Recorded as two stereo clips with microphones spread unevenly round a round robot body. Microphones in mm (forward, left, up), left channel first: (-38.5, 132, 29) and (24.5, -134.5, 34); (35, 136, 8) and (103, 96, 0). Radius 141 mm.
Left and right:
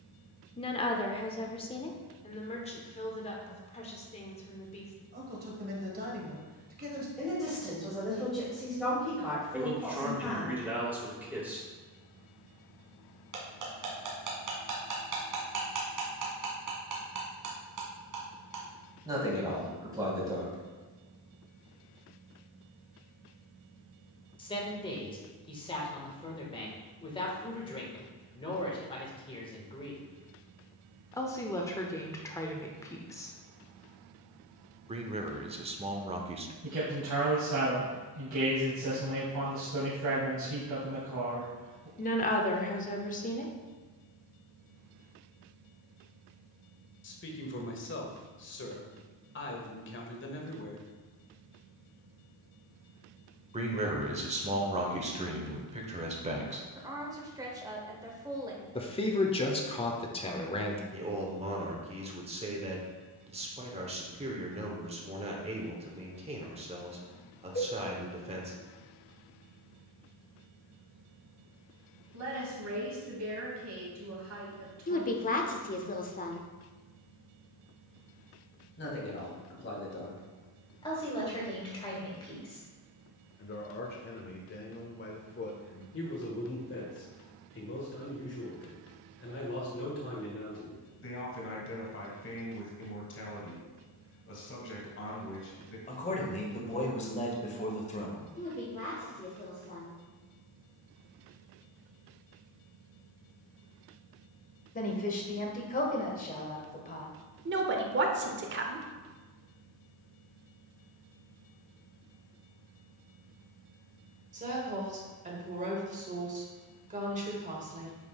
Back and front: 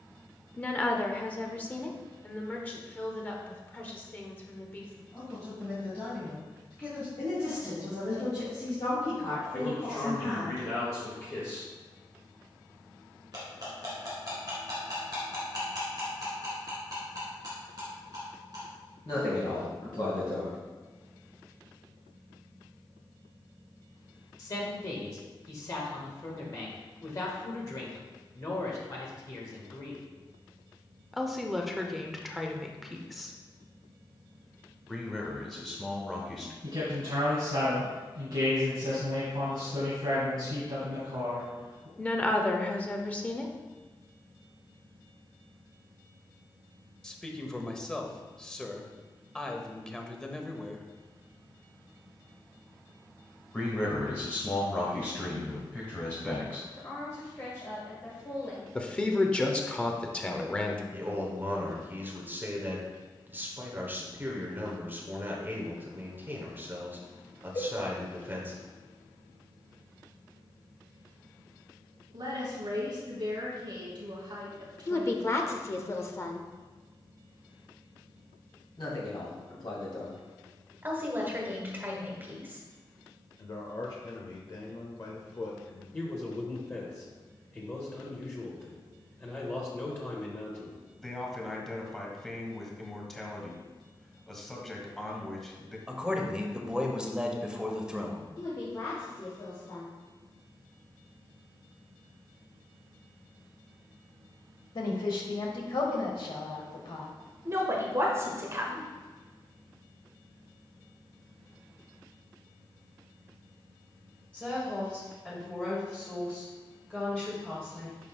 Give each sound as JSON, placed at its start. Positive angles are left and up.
{"t": 0.6, "sound": "a woman speaking", "azimuth_deg": 105, "distance_m": 0.8}
{"t": 2.2, "sound": "a woman speaking", "azimuth_deg": 105, "distance_m": 1.3}
{"t": 5.1, "sound": "a man speaking", "azimuth_deg": -130, "distance_m": 1.7}
{"t": 7.2, "sound": "a woman speaking", "azimuth_deg": -170, "distance_m": 2.5}
{"t": 9.5, "sound": "a man speaking", "azimuth_deg": -160, "distance_m": 2.0}
{"t": 13.3, "sound": "cutlery clinking", "azimuth_deg": -95, "distance_m": 2.0}
{"t": 19.1, "sound": "a man speaking", "azimuth_deg": -155, "distance_m": 2.5}
{"t": 24.4, "sound": "a man speaking", "azimuth_deg": 165, "distance_m": 1.7}
{"t": 31.1, "sound": "a woman speaking", "azimuth_deg": 45, "distance_m": 0.8}
{"t": 34.9, "sound": "a man speaking", "azimuth_deg": -115, "distance_m": 0.9}
{"t": 36.6, "sound": "a man speaking", "azimuth_deg": -65, "distance_m": 2.5}
{"t": 42.0, "sound": "a woman speaking", "azimuth_deg": 85, "distance_m": 1.0}
{"t": 47.0, "sound": "a man speaking", "azimuth_deg": 65, "distance_m": 1.3}
{"t": 53.5, "sound": "a man speaking", "azimuth_deg": -135, "distance_m": 1.3}
{"t": 56.8, "sound": "a woman speaking", "azimuth_deg": -150, "distance_m": 1.2}
{"t": 58.8, "sound": "a man speaking", "azimuth_deg": 80, "distance_m": 0.9}
{"t": 60.9, "sound": "a man speaking", "azimuth_deg": -35, "distance_m": 1.2}
{"t": 67.5, "sound": "a cowbell", "azimuth_deg": 150, "distance_m": 2.5}
{"t": 72.1, "sound": "a woman speaking", "azimuth_deg": -45, "distance_m": 3.0}
{"t": 74.9, "sound": "a woman speaking", "azimuth_deg": 125, "distance_m": 0.9}
{"t": 78.8, "sound": "a man speaking", "azimuth_deg": 150, "distance_m": 2.5}
{"t": 80.8, "sound": "a woman speaking", "azimuth_deg": 30, "distance_m": 1.8}
{"t": 83.4, "sound": "a man speaking", "azimuth_deg": 135, "distance_m": 1.0}
{"t": 85.9, "sound": "a man speaking", "azimuth_deg": 95, "distance_m": 1.7}
{"t": 91.0, "sound": "a man speaking", "azimuth_deg": 60, "distance_m": 2.0}
{"t": 95.9, "sound": "a man speaking", "azimuth_deg": 45, "distance_m": 1.4}
{"t": 98.4, "sound": "a woman speaking", "azimuth_deg": 155, "distance_m": 1.7}
{"t": 104.8, "sound": "a woman speaking", "azimuth_deg": 160, "distance_m": 1.4}
{"t": 107.5, "sound": "a woman speaking", "azimuth_deg": -55, "distance_m": 1.0}
{"t": 114.3, "sound": "a woman speaking", "azimuth_deg": -130, "distance_m": 1.9}